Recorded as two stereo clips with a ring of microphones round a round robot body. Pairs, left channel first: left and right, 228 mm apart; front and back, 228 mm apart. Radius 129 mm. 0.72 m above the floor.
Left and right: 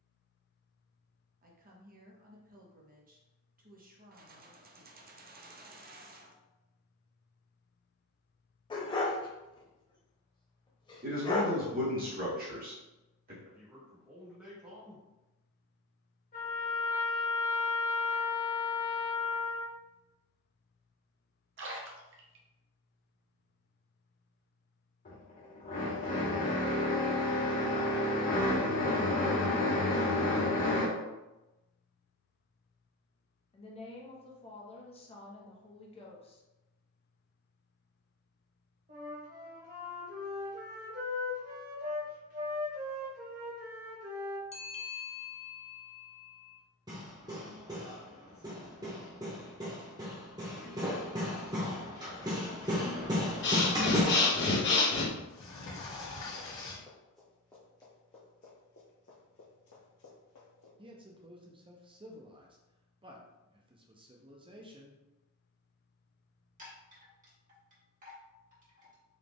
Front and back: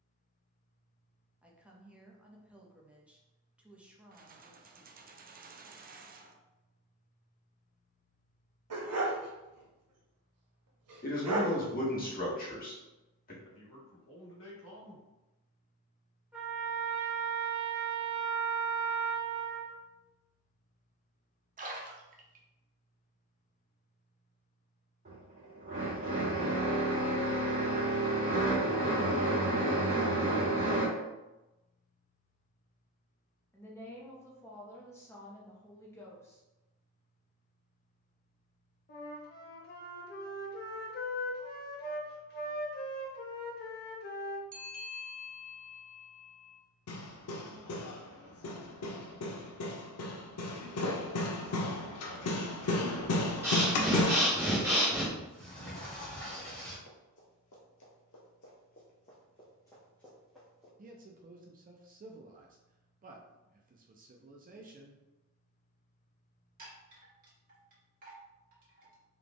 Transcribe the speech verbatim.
I come here on a pilgrimage to a shrine of peace. It is one of those wooden structures. Have you heard from home today, Tom? In the name of the Father, the Son, and the Holy Ghost. He had supposed himself civilized, but if this was civilization...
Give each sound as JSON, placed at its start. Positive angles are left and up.
{"t": 1.4, "sound": "a woman speaking", "azimuth_deg": -100, "distance_m": 0.9}
{"t": 4.1, "sound": "keys jangling", "azimuth_deg": -135, "distance_m": 0.5}
{"t": 8.7, "sound": "a dog barking", "azimuth_deg": 160, "distance_m": 0.7}
{"t": 11.0, "sound": "a man speaking", "azimuth_deg": -45, "distance_m": 1.7}
{"t": 13.4, "sound": "a man speaking", "azimuth_deg": -5, "distance_m": 1.2}
{"t": 16.3, "sound": "a trumpet", "azimuth_deg": 100, "distance_m": 1.2}
{"t": 21.6, "sound": "a splash", "azimuth_deg": -125, "distance_m": 0.8}
{"t": 25.1, "sound": "a drill", "azimuth_deg": 130, "distance_m": 1.9}
{"t": 33.5, "sound": "a woman speaking", "azimuth_deg": 65, "distance_m": 0.9}
{"t": 38.9, "sound": "a flute", "azimuth_deg": -35, "distance_m": 0.6}
{"t": 44.5, "sound": "a bell", "azimuth_deg": 140, "distance_m": 0.7}
{"t": 46.9, "sound": "hammering", "azimuth_deg": -15, "distance_m": 0.6}
{"t": 53.4, "sound": "breathing", "azimuth_deg": 105, "distance_m": 1.2}
{"t": 55.1, "sound": "a sliding door", "azimuth_deg": 85, "distance_m": 1.2}
{"t": 56.9, "sound": "running footsteps", "azimuth_deg": -5, "distance_m": 1.4}
{"t": 60.8, "sound": "a man speaking", "azimuth_deg": -150, "distance_m": 0.5}
{"t": 66.6, "sound": "a chime", "azimuth_deg": -135, "distance_m": 1.7}